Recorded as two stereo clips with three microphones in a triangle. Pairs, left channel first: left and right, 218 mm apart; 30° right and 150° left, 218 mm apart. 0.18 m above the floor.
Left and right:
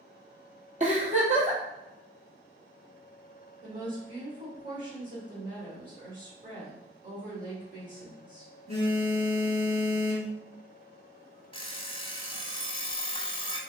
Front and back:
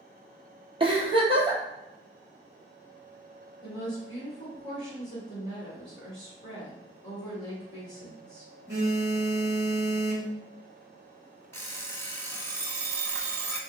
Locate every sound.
0.8 s a giggle: 145° right, 0.9 m
3.6 s a woman speaking: 90° right, 1.8 m
8.7 s a phone buzzing: 135° right, 1.5 m
11.5 s an alarm clock: 40° left, 0.5 m